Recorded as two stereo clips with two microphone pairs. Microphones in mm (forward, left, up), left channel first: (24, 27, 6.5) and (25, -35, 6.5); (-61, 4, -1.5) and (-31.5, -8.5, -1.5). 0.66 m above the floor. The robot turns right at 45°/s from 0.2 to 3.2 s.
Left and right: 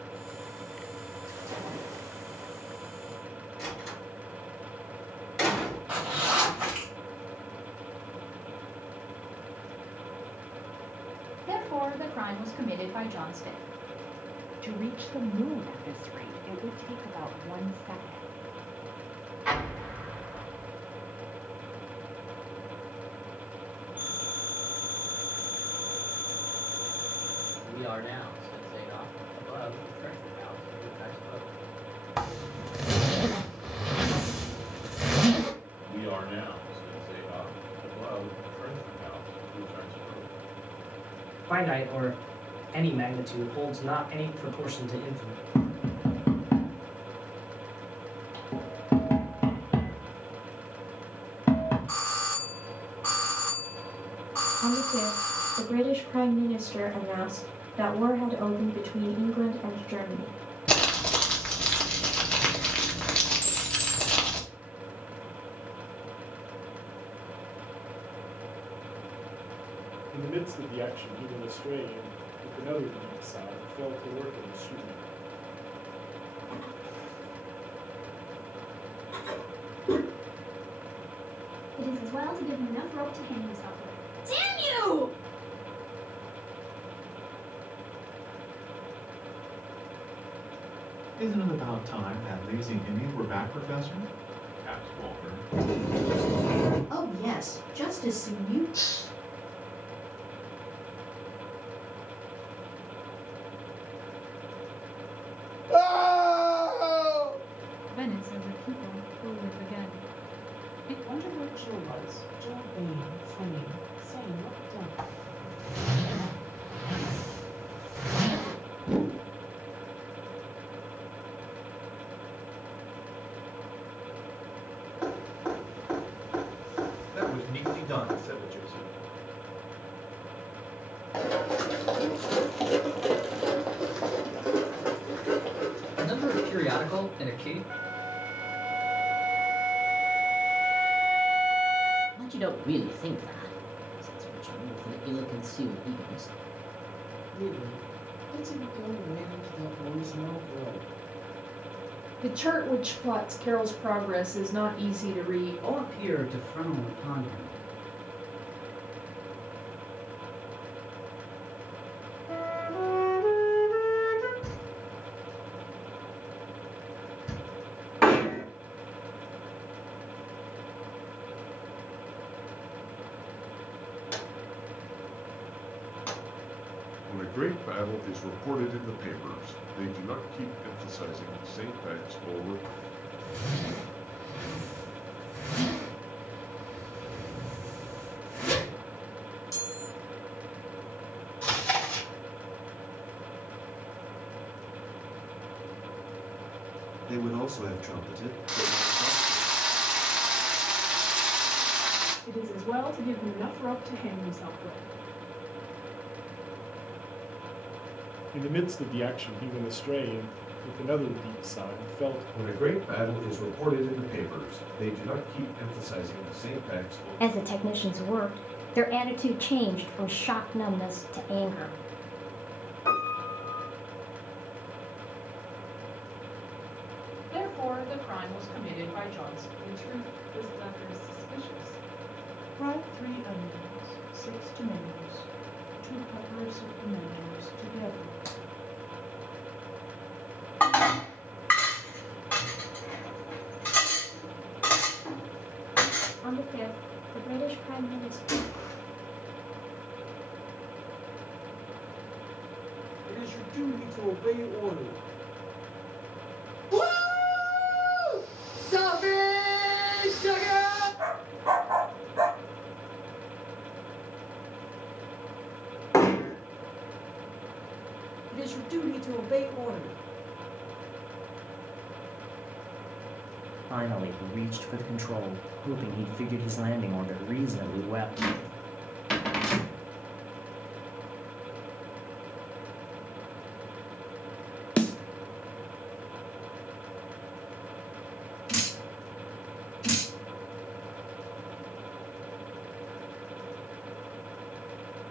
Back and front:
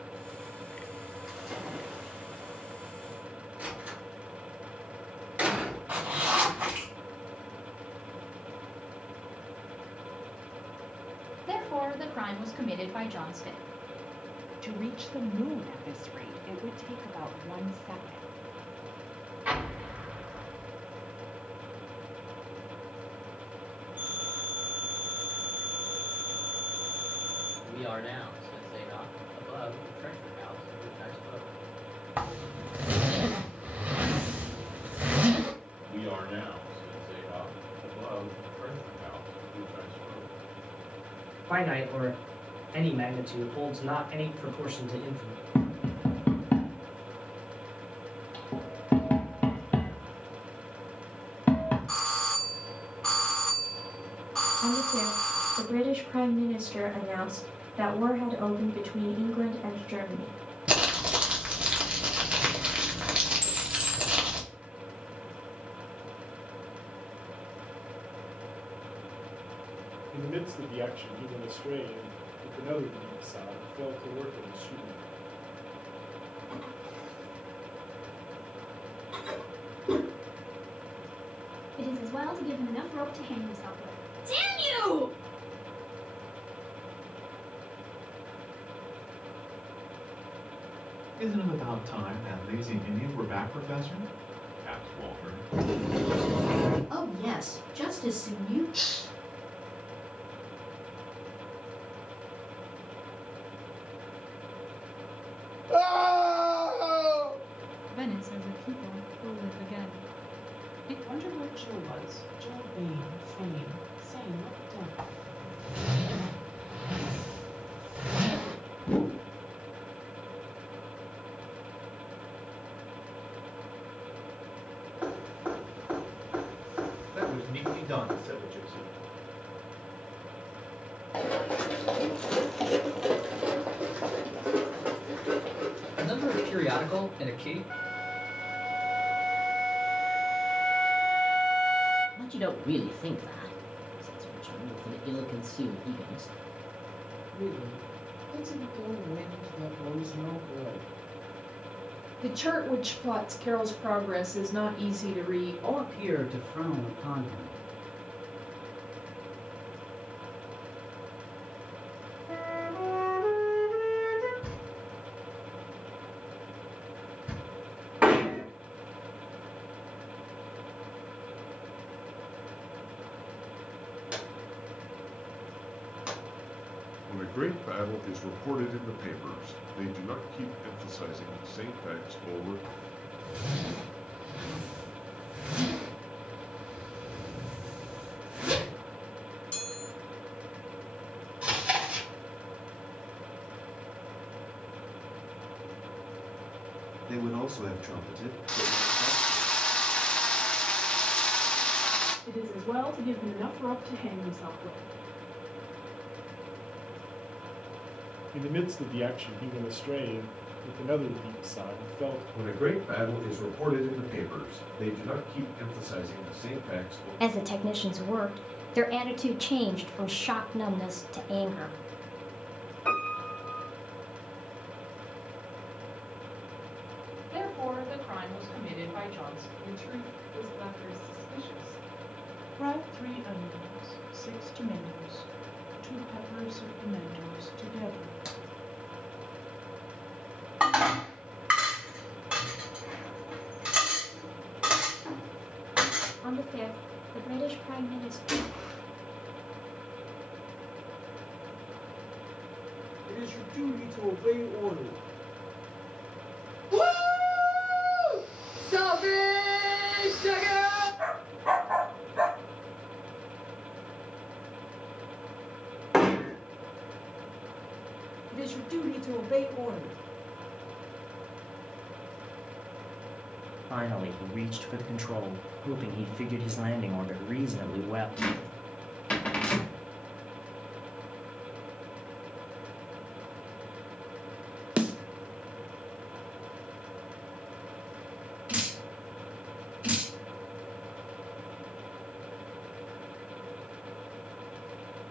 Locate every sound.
1.3 s a splash: 95° right, 2.5 m; by 2.8 s 30° right, 2.5 m
3.6 s a door slam: straight ahead, 2.5 m
5.9 s a zipper: 20° right, 2.5 m
11.5 s a woman speaking: 95° right, 1.0 m
14.6 s a woman speaking: 75° right, 0.5 m
19.4 s an explosion: 15° right, 1.9 m
24.0 s a phone ringing: 15° right, 3 m
27.6 s a man speaking: 110° left, 1.2 m
32.2 s a zipper: 5° right, 0.7 m
35.8 s a man speaking: straight ahead, 2.5 m
41.5 s a man speaking: straight ahead, 2 m
45.5 s tapping: 135° left, 0.7 m
51.9 s a doorbell: 100° left, 1.7 m
54.6 s a woman speaking: 40° right, 1.3 m
60.7 s crumpling: 20° left, 0.8 m
63.4 s a camera shutter: 35° left, 1.6 m
70.1 s a man speaking: 45° right, 0.8 m
76.5 s a toilet flushing: 30° left, 1.9 m
81.8 s a woman speaking: 105° right, 1.1 m
84.2 s a shout: 30° right, 2 m
91.2 s a man speaking: 20° right, 2.5 m
95.5 s a sliding door: 45° left, 1.2 m
96.9 s a woman speaking: 35° left, 1.6 m
98.7 s a hiss: 85° left, 0.9 m
105.7 s a scream: 25° right, 3 m
107.9 s a woman speaking: 110° left, 0.5 m
111.0 s a woman speaking: 75° left, 1.8 m
115.0 s a zipper: straight ahead, 1.9 m
118.8 s a whoosh: 160° right, 0.6 m
125.0 s dripping: 15° right, 2.5 m
127.1 s a man speaking: 20° left, 2.5 m
131.1 s running footsteps: 160° left, 1.3 m; by 137.0 s 20° right, 3 m
136.0 s a man speaking: 30° left, 1.2 m
137.7 s a flute: 105° right, 0.8 m
142.2 s a man speaking: 175° left, 0.6 m
147.3 s a woman speaking: 15° left, 2 m
152.2 s a woman speaking: 85° right, 1.0 m
155.6 s a man speaking: 25° left, 2.5 m
162.3 s a flute: 20° left, 0.9 m
164.4 s knocking: 10° right, 3 m
168.0 s hammering: 10° left, 2.5 m
174.1 s a drawer: 30° left, 1.6 m
177.1 s a man speaking: 150° left, 0.6 m
182.6 s a zipper: 20° left, 2.5 m
189.5 s a chime: 120° left, 1.2 m
191.4 s chewing: 20° left, 2.5 m
197.1 s a man speaking: 35° right, 1.6 m
198.5 s a drill: 160° right, 0.6 m
202.2 s a woman speaking: 10° right, 2.5 m
208.3 s a man speaking: 15° left, 0.6 m
212.3 s a man speaking: 20° right, 1.7 m
217.2 s a woman speaking: 60° left, 0.6 m
222.8 s a piano: 120° left, 1.4 m
227.3 s a woman speaking: 5° right, 3 m
229.6 s a woman speaking: 20° right, 2.5 m
232.6 s a woman speaking: 90° left, 0.6 m
238.2 s a crack: 45° left, 1.9 m
240.6 s dishes clattering: 30° left, 1.2 m
246.2 s a woman speaking: 115° left, 0.9 m
248.3 s a gunshot: 55° left, 0.7 m
253.1 s a man speaking: 10° left, 2.5 m
256.7 s a shout: 15° left, 2.5 m
261.0 s a dog barking: 80° right, 0.8 m
265.9 s hammering: 60° left, 0.6 m
268.3 s a man speaking: 175° right, 0.8 m
273.7 s a man speaking: 75° right, 0.6 m
278.2 s a cupboard door: 170° left, 1.0 m
284.8 s a snare drum: 20° left, 0.5 m
288.5 s dripping: 10° left, 3 m